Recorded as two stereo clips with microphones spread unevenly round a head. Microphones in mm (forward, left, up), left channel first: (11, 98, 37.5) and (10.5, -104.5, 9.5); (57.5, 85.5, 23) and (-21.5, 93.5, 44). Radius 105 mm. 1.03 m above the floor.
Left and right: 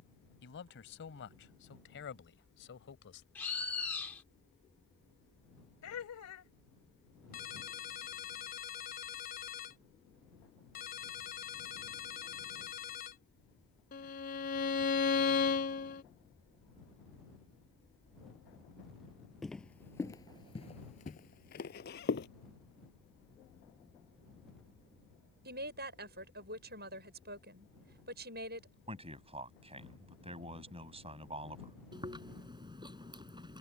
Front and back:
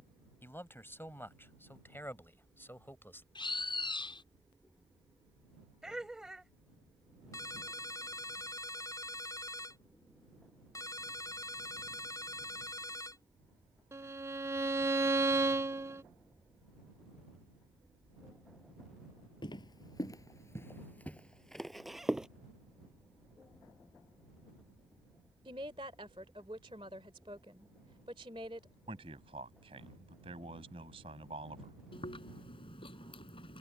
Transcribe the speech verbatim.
He loved her so much, so terribly, so hopelessly. He made that effort of which her mother had spoken, but she made it. Twenty o'clock came, but there was no sign of Oliver.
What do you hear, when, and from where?
0.4 s a man speaking: 55° left; by 3.2 s 60° left
3.4 s a bird: 5° left
5.8 s laughter: 90° left
7.3 s a ringtone: 40° left
13.9 s a violin: 135° left
19.4 s footsteps: 10° left; by 22.3 s 105° left
25.4 s a woman speaking: 135° right
28.9 s a man speaking: 155° right
31.9 s chewing: 20° right